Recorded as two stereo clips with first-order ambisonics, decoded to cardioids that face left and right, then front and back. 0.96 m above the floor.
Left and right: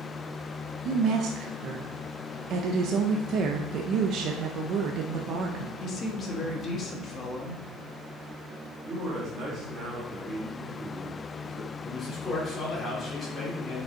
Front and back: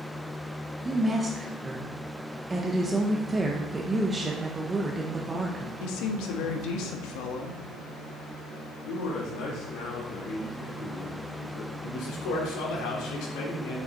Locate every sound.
0.8 s a woman speaking: 110° right, 0.6 m
5.8 s a woman speaking: 25° left, 1.4 m
8.8 s a man speaking: 20° right, 1.7 m
11.8 s a man speaking: 20° left, 3 m